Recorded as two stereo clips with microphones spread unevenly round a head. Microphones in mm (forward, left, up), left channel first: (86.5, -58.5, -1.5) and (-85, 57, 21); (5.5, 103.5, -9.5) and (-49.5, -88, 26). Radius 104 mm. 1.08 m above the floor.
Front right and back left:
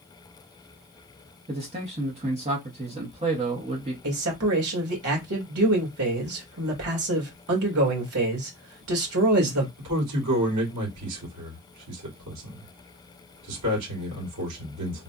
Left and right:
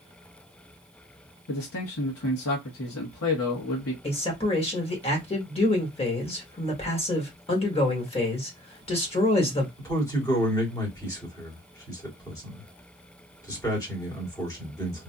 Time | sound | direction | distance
1.5 | a man speaking | 85° left | 1.4 m
4.0 | a man speaking | 130° left | 2 m
9.8 | a man speaking | 145° left | 2.5 m